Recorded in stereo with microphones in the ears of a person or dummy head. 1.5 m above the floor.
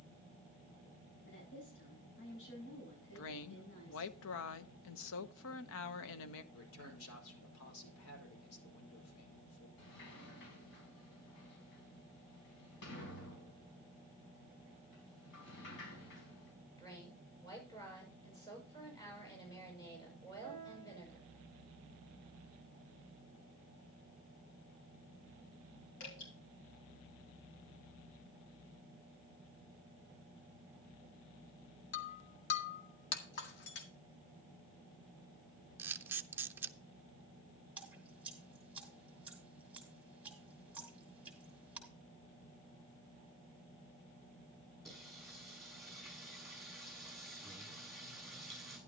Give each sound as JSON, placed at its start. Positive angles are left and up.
{"t": 1.2, "sound": "a woman speaking", "side_deg": 70, "distance_m": 10.0}
{"t": 3.1, "sound": "a woman speaking", "side_deg": 65, "distance_m": 0.9}
{"t": 6.5, "sound": "a man speaking", "side_deg": 80, "distance_m": 4.5}
{"t": 9.8, "sound": "a sliding door", "side_deg": 65, "distance_m": 4.5}
{"t": 16.8, "sound": "a woman speaking", "side_deg": 25, "distance_m": 6.0}
{"t": 20.4, "sound": "a piano", "side_deg": 25, "distance_m": 10.0}
{"t": 26.0, "sound": "dripping", "side_deg": 80, "distance_m": 9.5}
{"t": 31.9, "sound": "breaking glass", "side_deg": 60, "distance_m": 1.8}
{"t": 35.8, "sound": "a camera shutter", "side_deg": -10, "distance_m": 0.7}
{"t": 37.8, "sound": "dripping", "side_deg": -5, "distance_m": 3.0}
{"t": 44.9, "sound": "singing", "side_deg": 5, "distance_m": 7.0}